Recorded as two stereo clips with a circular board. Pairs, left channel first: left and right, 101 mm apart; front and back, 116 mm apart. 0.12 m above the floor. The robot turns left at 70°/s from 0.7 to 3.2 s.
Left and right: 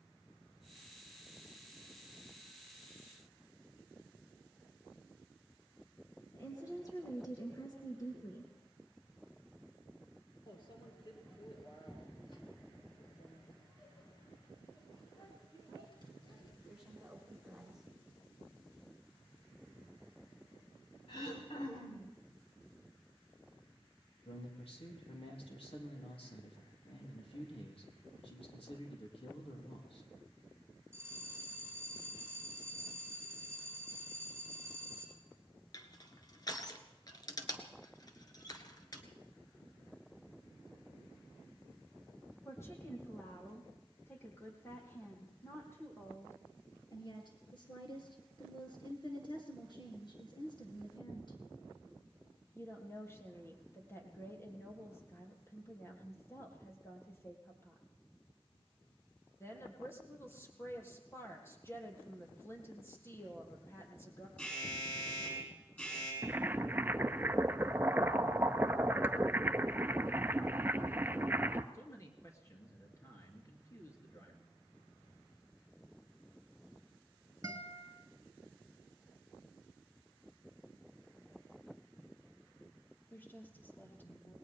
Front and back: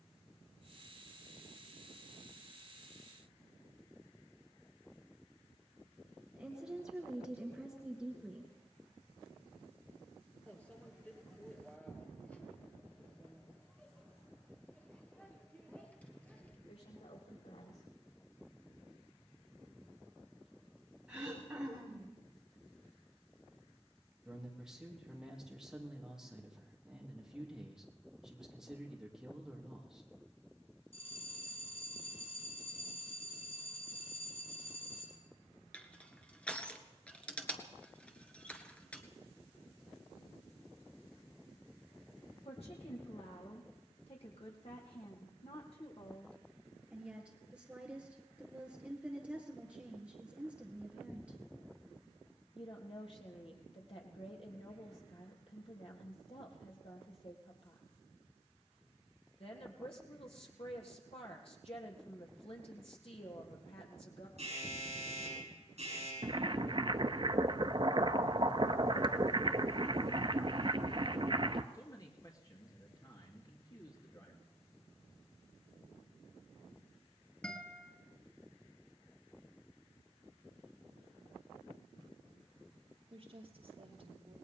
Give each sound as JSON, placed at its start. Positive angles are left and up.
{"t": 6.3, "sound": "a woman speaking", "azimuth_deg": 100, "distance_m": 2.0}
{"t": 10.5, "sound": "a microwave", "azimuth_deg": 75, "distance_m": 2.5}
{"t": 16.7, "sound": "a woman speaking", "azimuth_deg": -5, "distance_m": 8.0}
{"t": 21.1, "sound": "throat clearing", "azimuth_deg": 105, "distance_m": 4.0}
{"t": 24.2, "sound": "a man speaking", "azimuth_deg": 95, "distance_m": 4.0}
{"t": 30.9, "sound": "a bell", "azimuth_deg": -25, "distance_m": 6.5}
{"t": 35.7, "sound": "crushing", "azimuth_deg": 75, "distance_m": 1.5}
{"t": 42.5, "sound": "a woman speaking", "azimuth_deg": 25, "distance_m": 4.5}
{"t": 46.9, "sound": "a woman speaking", "azimuth_deg": 105, "distance_m": 2.0}
{"t": 52.5, "sound": "a woman speaking", "azimuth_deg": 30, "distance_m": 3.0}
{"t": 59.4, "sound": "a woman speaking", "azimuth_deg": 25, "distance_m": 3.5}
{"t": 64.4, "sound": "an alarm", "azimuth_deg": 165, "distance_m": 7.5}
{"t": 66.2, "sound": "boiling", "azimuth_deg": -155, "distance_m": 0.7}
{"t": 71.7, "sound": "a man speaking", "azimuth_deg": 45, "distance_m": 2.5}
{"t": 77.4, "sound": "a guitar", "azimuth_deg": -70, "distance_m": 2.0}
{"t": 83.1, "sound": "a woman speaking", "azimuth_deg": 160, "distance_m": 2.5}